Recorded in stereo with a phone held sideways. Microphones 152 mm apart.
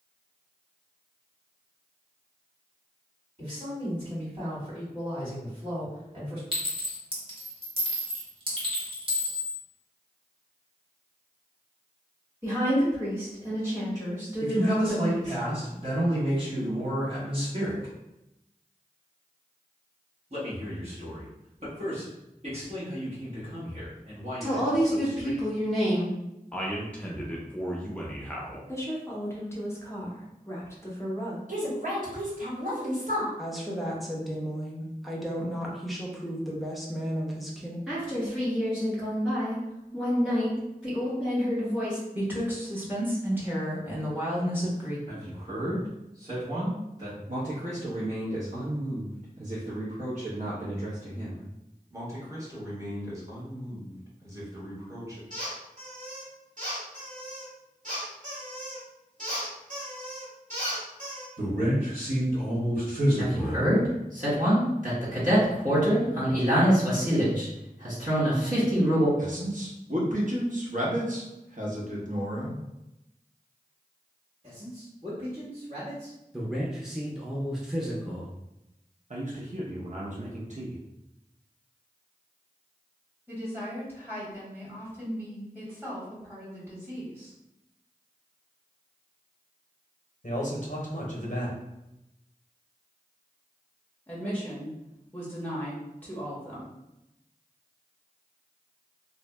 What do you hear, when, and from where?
3.4 s a woman speaking: 40° right (ahead or behind), 1.9 m
6.5 s a clink: 35° right (ahead or behind), 1.0 m
12.4 s a woman speaking: 15° right (ahead or behind), 1.5 m
14.4 s a man speaking: 35° right (ahead or behind), 1.7 m
20.3 s a man speaking: 45° right (ahead or behind), 1.2 m
24.4 s a woman speaking: centre (ahead or behind), 0.6 m
26.5 s a man speaking: 10° left (ahead or behind), 0.6 m
28.7 s a woman speaking: 20° left (ahead or behind), 0.6 m
31.5 s a woman speaking: 60° right (ahead or behind), 1.2 m
33.4 s a woman speaking: centre (ahead or behind), 0.6 m
37.9 s a woman speaking: 5° right (ahead or behind), 1.9 m
42.1 s a woman speaking: 10° right (ahead or behind), 1.0 m
45.1 s a man speaking: 25° right (ahead or behind), 1.1 m
47.3 s a man speaking: 50° right (ahead or behind), 0.7 m
51.9 s a man speaking: 20° right (ahead or behind), 1.1 m
55.3 s a squeak: 55° right (ahead or behind), 1.6 m
61.4 s a man speaking: 70° right (ahead or behind), 1.1 m
63.2 s a man speaking: 60° right (ahead or behind), 1.4 m
69.2 s a man speaking: 55° right (ahead or behind), 0.9 m
74.4 s a man speaking: 50° right (ahead or behind), 1.4 m
76.3 s a man speaking: 5° right (ahead or behind), 0.5 m
79.1 s a man speaking: 55° right (ahead or behind), 0.5 m
83.3 s a woman speaking: 15° right (ahead or behind), 1.7 m
90.2 s a man speaking: 55° left (ahead or behind), 0.7 m
94.1 s a woman speaking: 10° left (ahead or behind), 0.8 m